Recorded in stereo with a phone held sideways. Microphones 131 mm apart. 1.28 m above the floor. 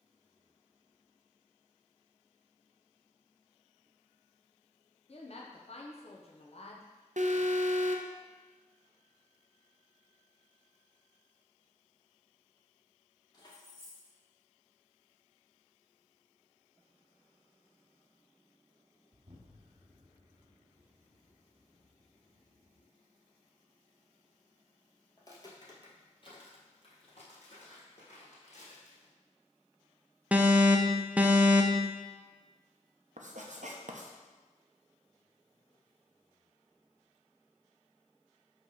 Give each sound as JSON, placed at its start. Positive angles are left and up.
{"t": 5.1, "sound": "a woman speaking", "side_deg": 50, "distance_m": 0.8}
{"t": 7.2, "sound": "an alarm", "side_deg": -70, "distance_m": 0.6}
{"t": 13.3, "sound": "keys jangling", "side_deg": 30, "distance_m": 1.6}
{"t": 19.1, "sound": "an explosion", "side_deg": -55, "distance_m": 1.3}
{"t": 25.2, "sound": "footsteps", "side_deg": 25, "distance_m": 1.5}
{"t": 30.3, "sound": "an alarm", "side_deg": -10, "distance_m": 0.6}
{"t": 33.2, "sound": "writing", "side_deg": -65, "distance_m": 0.7}